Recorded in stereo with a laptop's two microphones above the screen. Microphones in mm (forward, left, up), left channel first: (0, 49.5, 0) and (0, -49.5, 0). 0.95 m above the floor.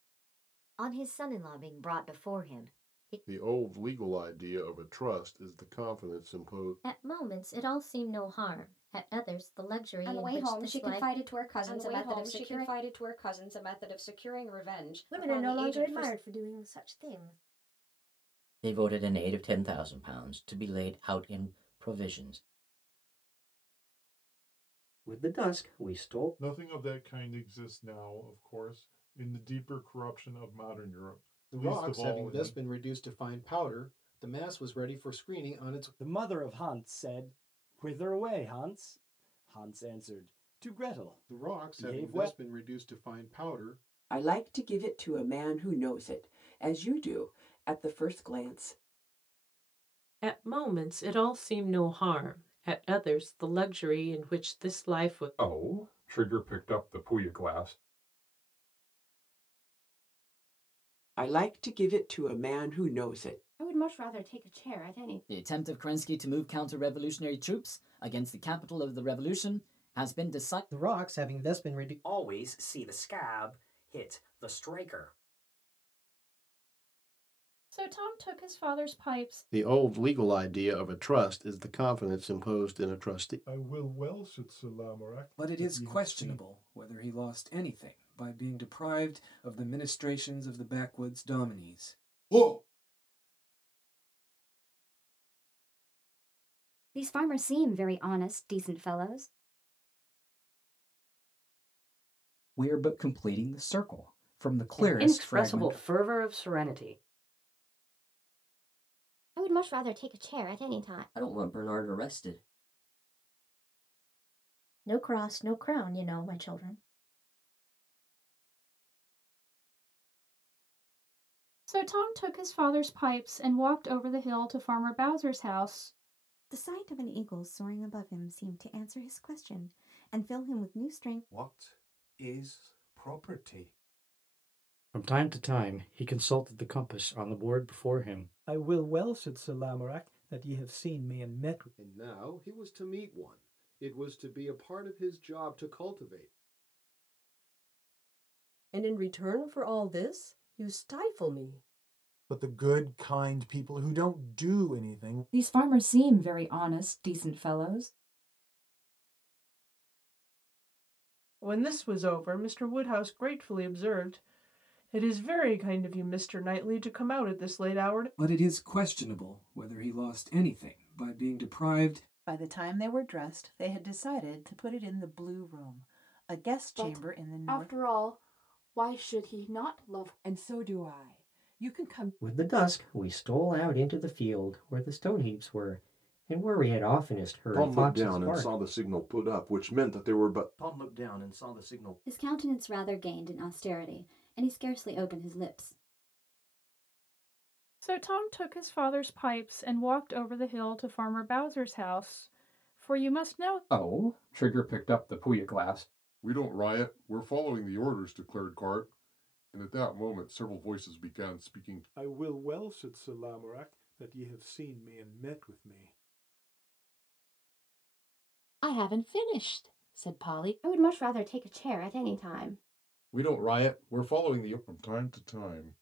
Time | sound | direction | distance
0.8 | a woman speaking | 10° right (ahead or behind) | 1.2 m
3.3 | a man speaking | 35° right (ahead or behind) | 0.6 m
6.8 | a woman speaking | 35° left (ahead or behind) | 0.9 m
10.1 | a woman speaking | 45° left (ahead or behind) | 1.1 m
11.7 | a woman speaking | 50° left (ahead or behind) | 1.1 m
15.1 | a woman speaking | 45° right (ahead or behind) | 0.8 m
18.6 | a man speaking | 50° right (ahead or behind) | 0.6 m
25.1 | a man speaking | 15° left (ahead or behind) | 1.8 m
26.4 | a man speaking | 45° left (ahead or behind) | 1.0 m
31.5 | a man speaking | 55° left (ahead or behind) | 0.9 m
36.0 | a man speaking | centre (ahead or behind) | 0.6 m
41.3 | a man speaking | 15° right (ahead or behind) | 1.6 m
44.1 | a woman speaking | 25° left (ahead or behind) | 1.0 m
50.2 | a woman speaking | 5° right (ahead or behind) | 0.9 m
55.4 | a man speaking | 20° left (ahead or behind) | 1.7 m
61.2 | a woman speaking | 10° left (ahead or behind) | 0.7 m
63.6 | a woman speaking | 20° left (ahead or behind) | 1.3 m
65.3 | a man speaking | 35° left (ahead or behind) | 0.6 m
70.7 | a man speaking | 25° right (ahead or behind) | 0.9 m
72.0 | a man speaking | 25° left (ahead or behind) | 1.5 m
77.7 | a woman speaking | 55° right (ahead or behind) | 0.7 m
79.5 | a man speaking | 5° right (ahead or behind) | 0.7 m
83.5 | a man speaking | 40° left (ahead or behind) | 1.2 m
85.4 | a man speaking | 45° left (ahead or behind) | 0.8 m
92.3 | a shout | 55° left (ahead or behind) | 0.6 m
97.0 | a woman speaking | 10° right (ahead or behind) | 0.8 m
102.6 | a man speaking | 35° left (ahead or behind) | 0.6 m
104.8 | a man speaking | 10° right (ahead or behind) | 0.7 m
109.4 | a woman speaking | 50° right (ahead or behind) | 0.6 m
111.2 | a man speaking | 50° left (ahead or behind) | 1.3 m
114.9 | a woman speaking | 35° left (ahead or behind) | 0.8 m
121.7 | a woman speaking | 35° right (ahead or behind) | 1.0 m
126.5 | a woman speaking | 35° left (ahead or behind) | 0.6 m
131.3 | a man speaking | 25° left (ahead or behind) | 1.8 m
134.9 | a man speaking | 15° right (ahead or behind) | 0.8 m
138.5 | a man speaking | 25° right (ahead or behind) | 0.9 m
141.8 | a man speaking | 15° right (ahead or behind) | 0.7 m
148.7 | a woman speaking | 35° right (ahead or behind) | 0.8 m
152.3 | a man speaking | 50° right (ahead or behind) | 0.5 m
155.3 | a woman speaking | 60° right (ahead or behind) | 0.7 m
161.4 | a woman speaking | 15° right (ahead or behind) | 1.2 m
168.2 | a man speaking | 45° left (ahead or behind) | 1.4 m
172.3 | a woman speaking | 25° right (ahead or behind) | 1.2 m
176.8 | a woman speaking | 25° left (ahead or behind) | 1.4 m
180.2 | a woman speaking | 25° right (ahead or behind) | 1.1 m
182.2 | a man speaking | 40° left (ahead or behind) | 1.0 m
187.5 | a man speaking | 25° right (ahead or behind) | 0.5 m
190.6 | a man speaking | 20° left (ahead or behind) | 1.8 m
192.1 | a woman speaking | 25° left (ahead or behind) | 1.4 m
197.8 | a woman speaking | 20° left (ahead or behind) | 0.5 m
203.7 | a man speaking | 45° left (ahead or behind) | 0.6 m
206.2 | a man speaking | 50° left (ahead or behind) | 0.8 m
212.0 | a man speaking | 25° right (ahead or behind) | 0.6 m
218.6 | a woman speaking | 55° left (ahead or behind) | 0.5 m
220.6 | a woman speaking | 10° right (ahead or behind) | 1.6 m
223.1 | a man speaking | 75° left (ahead or behind) | 0.8 m
224.7 | a man speaking | 35° left (ahead or behind) | 0.8 m